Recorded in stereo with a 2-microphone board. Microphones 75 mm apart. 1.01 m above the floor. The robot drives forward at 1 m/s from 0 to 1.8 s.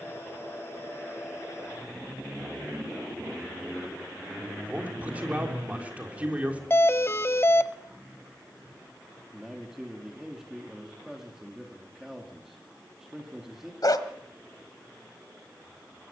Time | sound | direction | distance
4.6 | a man speaking | 20° right (ahead or behind) | 3.5 m
6.7 | a doorbell | 35° left (ahead or behind) | 0.7 m
9.3 | a man speaking | 5° right (ahead or behind) | 2.5 m
13.8 | a dog barking | 65° left (ahead or behind) | 1.5 m